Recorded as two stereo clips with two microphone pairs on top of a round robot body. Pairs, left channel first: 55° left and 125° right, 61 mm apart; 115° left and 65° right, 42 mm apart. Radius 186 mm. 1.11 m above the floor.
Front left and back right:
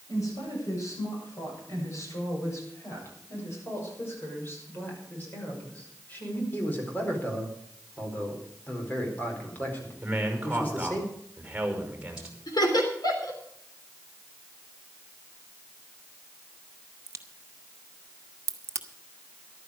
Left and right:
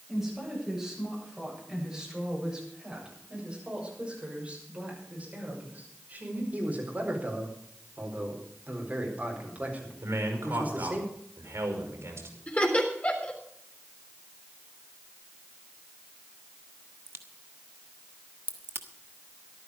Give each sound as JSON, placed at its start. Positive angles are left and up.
{"t": 0.1, "sound": "a woman speaking", "azimuth_deg": 25, "distance_m": 9.0}
{"t": 6.5, "sound": "a man speaking", "azimuth_deg": -5, "distance_m": 4.5}
{"t": 10.0, "sound": "a man speaking", "azimuth_deg": -50, "distance_m": 5.5}
{"t": 12.5, "sound": "laughter", "azimuth_deg": 55, "distance_m": 3.5}
{"t": 17.1, "sound": "a crack", "azimuth_deg": -85, "distance_m": 0.9}